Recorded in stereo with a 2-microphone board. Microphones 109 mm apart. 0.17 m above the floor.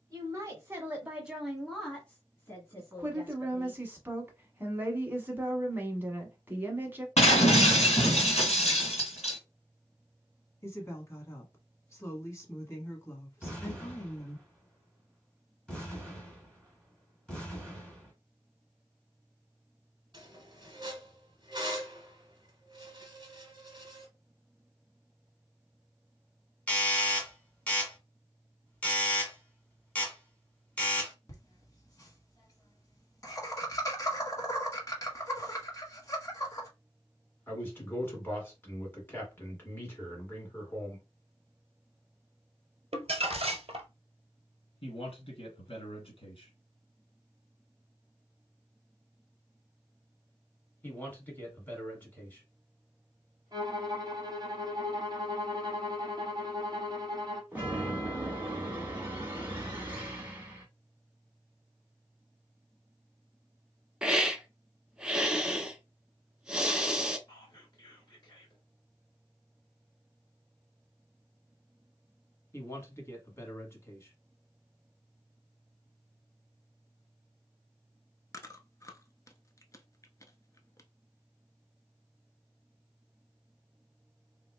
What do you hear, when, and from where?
0.1 s a woman speaking: 35° right (ahead or behind), 1.5 m; by 3.8 s 45° left (ahead or behind), 1.7 m
2.8 s a woman speaking: 20° right (ahead or behind), 1.0 m
7.2 s breaking glass: 85° left, 2.0 m
10.6 s a woman speaking: 25° left (ahead or behind), 1.2 m
13.4 s an explosion: 5° left (ahead or behind), 1.8 m
20.1 s a squeak: 40° right (ahead or behind), 1.2 m
26.7 s a doorbell: 15° left (ahead or behind), 1.5 m
31.3 s laughter: 30° left (ahead or behind), 1.2 m
37.5 s a man speaking: 20° left (ahead or behind), 1.7 m
42.9 s crumpling: 70° right (ahead or behind), 0.9 m
44.8 s a man speaking: 60° left (ahead or behind), 2.5 m
50.8 s a man speaking: 15° left (ahead or behind), 1.7 m
53.5 s a violin: 40° right (ahead or behind), 0.8 m
57.5 s a chime: 20° right (ahead or behind), 1.2 m
64.0 s a hiss: 5° right (ahead or behind), 0.5 m
67.3 s whispering: 40° left (ahead or behind), 2.0 m
72.5 s a man speaking: 25° left (ahead or behind), 1.1 m
78.3 s chewing: 30° left (ahead or behind), 0.6 m